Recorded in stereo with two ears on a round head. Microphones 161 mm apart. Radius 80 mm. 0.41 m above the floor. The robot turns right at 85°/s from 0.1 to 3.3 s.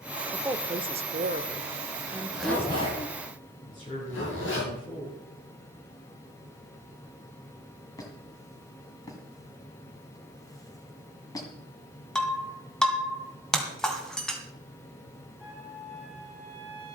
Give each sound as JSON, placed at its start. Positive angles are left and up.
{"t": 0.3, "sound": "a woman speaking", "azimuth_deg": -170, "distance_m": 1.0}
{"t": 2.1, "sound": "a zipper", "side_deg": -30, "distance_m": 6.5}
{"t": 3.6, "sound": "a man speaking", "side_deg": 45, "distance_m": 7.0}
{"t": 8.0, "sound": "a squeak", "side_deg": 20, "distance_m": 2.5}
{"t": 12.2, "sound": "breaking glass", "side_deg": 5, "distance_m": 2.0}
{"t": 15.4, "sound": "a trumpet", "side_deg": 5, "distance_m": 5.5}